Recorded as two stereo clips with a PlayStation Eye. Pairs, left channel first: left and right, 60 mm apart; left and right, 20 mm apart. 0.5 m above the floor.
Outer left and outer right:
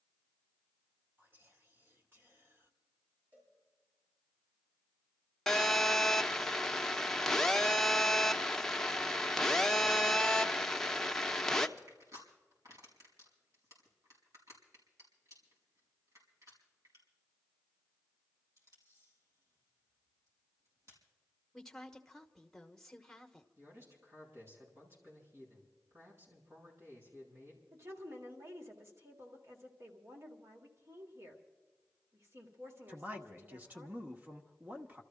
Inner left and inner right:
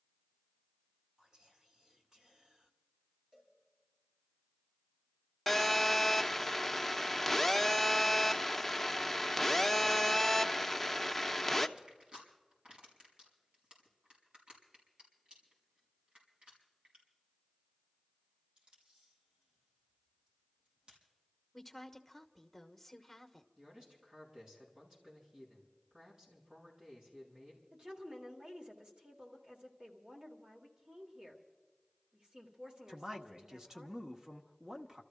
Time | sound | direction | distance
1.2 | whispering | 40° right (ahead or behind) | 1.7 m
3.3 | a cowbell | 40° right (ahead or behind) | 6.5 m
5.5 | a phone buzzing | 5° left (ahead or behind) | 0.7 m
11.8 | crushing | 60° right (ahead or behind) | 5 m
18.6 | tape being pulled | 50° right (ahead or behind) | 4 m
21.5 | a woman speaking | 5° left (ahead or behind) | 1.2 m
23.6 | a man speaking | 45° right (ahead or behind) | 6.5 m
27.7 | a woman speaking | 50° right (ahead or behind) | 1.9 m
32.9 | a man speaking | 30° right (ahead or behind) | 1.0 m